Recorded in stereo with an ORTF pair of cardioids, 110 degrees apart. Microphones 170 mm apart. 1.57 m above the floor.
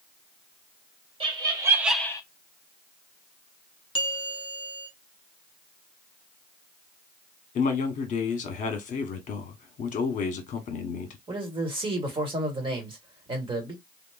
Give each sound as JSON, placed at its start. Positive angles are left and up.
{"t": 1.2, "sound": "laughter", "azimuth_deg": -30, "distance_m": 1.5}
{"t": 4.0, "sound": "a bell", "azimuth_deg": 30, "distance_m": 1.0}
{"t": 7.5, "sound": "a man speaking", "azimuth_deg": 50, "distance_m": 1.0}
{"t": 11.3, "sound": "a man speaking", "azimuth_deg": -30, "distance_m": 1.4}